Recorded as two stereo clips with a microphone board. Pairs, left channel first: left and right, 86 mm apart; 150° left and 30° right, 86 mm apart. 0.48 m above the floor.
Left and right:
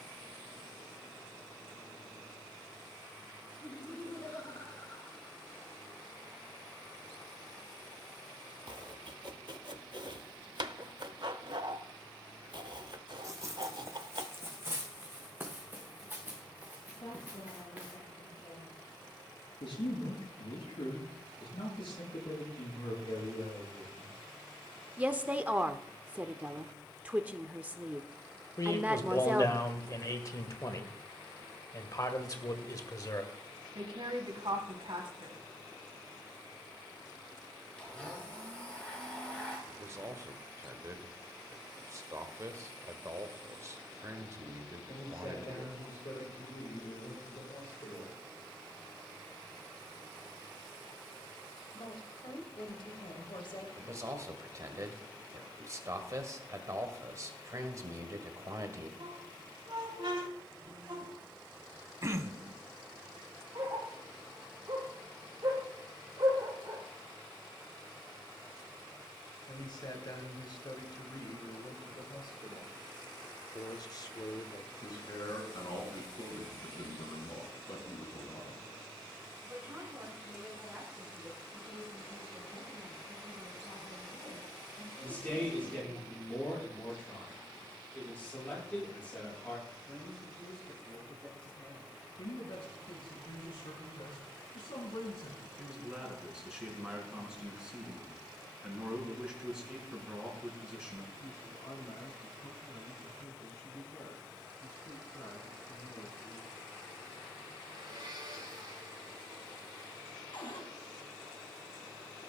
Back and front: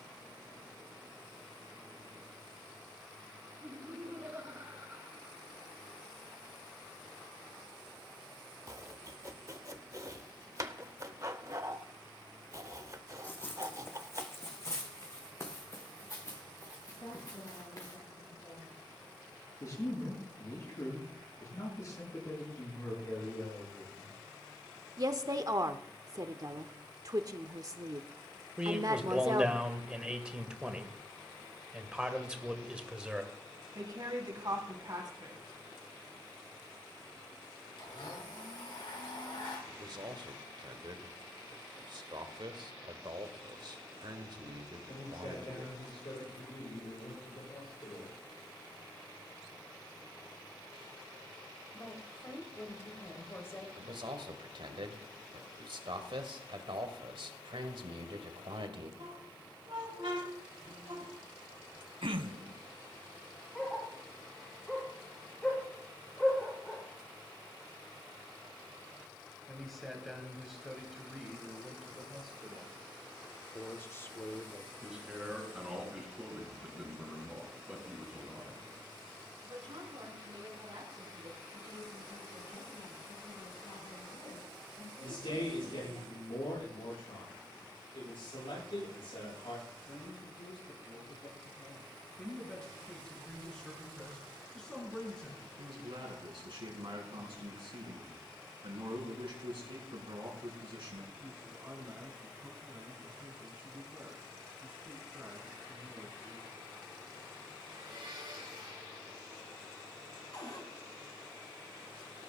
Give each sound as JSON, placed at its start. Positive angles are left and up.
{"t": 3.6, "sound": "laughter", "azimuth_deg": 35, "distance_m": 5.0}
{"t": 8.7, "sound": "chopping", "azimuth_deg": -75, "distance_m": 0.9}
{"t": 13.2, "sound": "running footsteps", "azimuth_deg": -140, "distance_m": 1.7}
{"t": 16.9, "sound": "a woman speaking", "azimuth_deg": 120, "distance_m": 8.5}
{"t": 19.6, "sound": "a man speaking", "azimuth_deg": 100, "distance_m": 6.5}
{"t": 25.0, "sound": "a woman speaking", "azimuth_deg": -25, "distance_m": 0.9}
{"t": 28.6, "sound": "a man speaking", "azimuth_deg": 50, "distance_m": 1.7}
{"t": 33.8, "sound": "a woman speaking", "azimuth_deg": -70, "distance_m": 4.0}
{"t": 37.8, "sound": "a blender", "azimuth_deg": 170, "distance_m": 8.0}
{"t": 39.7, "sound": "a man speaking", "azimuth_deg": -40, "distance_m": 1.7}
{"t": 44.9, "sound": "a man speaking", "azimuth_deg": 125, "distance_m": 9.5}
{"t": 51.7, "sound": "a woman speaking", "azimuth_deg": 95, "distance_m": 2.5}
{"t": 53.8, "sound": "a man speaking", "azimuth_deg": -40, "distance_m": 1.8}
{"t": 59.0, "sound": "a squeak", "azimuth_deg": -55, "distance_m": 4.0}
{"t": 62.0, "sound": "throat clearing", "azimuth_deg": -35, "distance_m": 0.7}
{"t": 63.5, "sound": "a dog barking", "azimuth_deg": -130, "distance_m": 5.0}
{"t": 69.5, "sound": "a man speaking", "azimuth_deg": 60, "distance_m": 3.0}
{"t": 73.4, "sound": "a man speaking", "azimuth_deg": 95, "distance_m": 1.0}
{"t": 74.8, "sound": "a man speaking", "azimuth_deg": 50, "distance_m": 4.5}
{"t": 79.4, "sound": "a woman speaking", "azimuth_deg": -20, "distance_m": 4.5}
{"t": 81.5, "sound": "a woman speaking", "azimuth_deg": 120, "distance_m": 9.0}
{"t": 85.0, "sound": "a man speaking", "azimuth_deg": 160, "distance_m": 9.5}
{"t": 89.7, "sound": "a man speaking", "azimuth_deg": 175, "distance_m": 5.5}
{"t": 92.2, "sound": "a man speaking", "azimuth_deg": 70, "distance_m": 5.0}
{"t": 95.6, "sound": "a man speaking", "azimuth_deg": -10, "distance_m": 5.0}
{"t": 101.2, "sound": "a man speaking", "azimuth_deg": 40, "distance_m": 4.5}
{"t": 107.7, "sound": "a blender", "azimuth_deg": -55, "distance_m": 5.0}
{"t": 110.3, "sound": "a cupboard door", "azimuth_deg": 110, "distance_m": 2.5}